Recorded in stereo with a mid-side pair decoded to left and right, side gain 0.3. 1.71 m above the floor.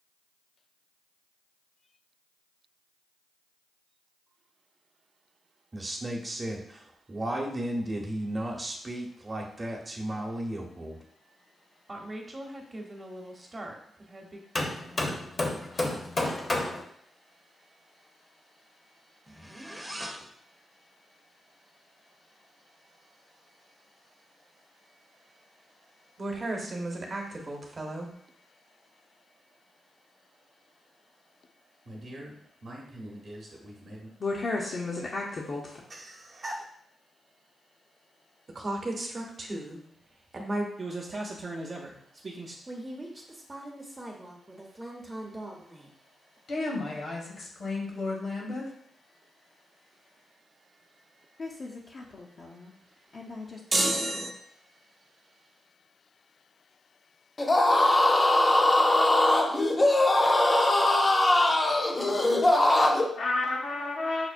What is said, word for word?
The snake said, "Why then did he not speak like that to my Leopold?" Aunt Rachel had given a little start, but had become... Lord Harrison was an active old fellow. My dear, my opinion is that we've made... Lord Harrison was an active old fellow. The clock had struck two, and my... He was as taciturn as ever, speaking... When he reached the spot in the sidewalk where the Flanton dog lay. "Damn my eyes!" exclaimed Lord Lambeth. Chris is a capital fellow, and I just...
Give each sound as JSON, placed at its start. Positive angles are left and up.
{"t": 5.7, "sound": "a man speaking", "azimuth_deg": -35, "distance_m": 0.9}
{"t": 11.9, "sound": "a woman speaking", "azimuth_deg": -30, "distance_m": 0.9}
{"t": 14.6, "sound": "hammering", "azimuth_deg": 40, "distance_m": 0.8}
{"t": 19.3, "sound": "a zipper", "azimuth_deg": -5, "distance_m": 0.7}
{"t": 26.2, "sound": "a woman speaking", "azimuth_deg": -45, "distance_m": 1.0}
{"t": 31.9, "sound": "a man speaking", "azimuth_deg": -60, "distance_m": 0.9}
{"t": 34.2, "sound": "a woman speaking", "azimuth_deg": 50, "distance_m": 0.7}
{"t": 35.9, "sound": "breathing", "azimuth_deg": -50, "distance_m": 0.8}
{"t": 38.5, "sound": "a woman speaking", "azimuth_deg": -50, "distance_m": 0.9}
{"t": 40.8, "sound": "a man speaking", "azimuth_deg": -55, "distance_m": 0.7}
{"t": 42.7, "sound": "a woman speaking", "azimuth_deg": -20, "distance_m": 0.7}
{"t": 46.5, "sound": "a woman speaking", "azimuth_deg": 65, "distance_m": 1.2}
{"t": 51.4, "sound": "a woman speaking", "azimuth_deg": 50, "distance_m": 0.6}
{"t": 53.7, "sound": "a chime", "azimuth_deg": -35, "distance_m": 0.6}
{"t": 57.4, "sound": "a scream", "azimuth_deg": 30, "distance_m": 0.7}
{"t": 63.2, "sound": "a trumpet", "azimuth_deg": 65, "distance_m": 0.8}